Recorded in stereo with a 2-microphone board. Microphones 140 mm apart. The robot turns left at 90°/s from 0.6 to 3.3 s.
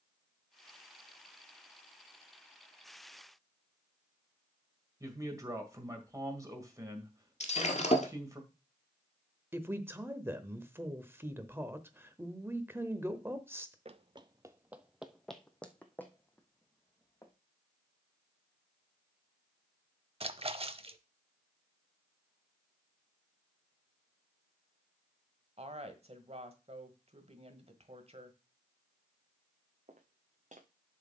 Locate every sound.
5.0 s a man speaking: 20° right (ahead or behind), 1.9 m
7.4 s breaking glass: 55° left (ahead or behind), 1.5 m
9.5 s a man speaking: 15° right (ahead or behind), 1.0 m
13.8 s running footsteps: 50° right (ahead or behind), 0.5 m; by 17.3 s 20° left (ahead or behind), 1.8 m
20.2 s a splash: 45° right (ahead or behind), 0.6 m
25.6 s a woman speaking: 45° right (ahead or behind), 1.5 m
29.9 s footsteps: 60° right (ahead or behind), 1.5 m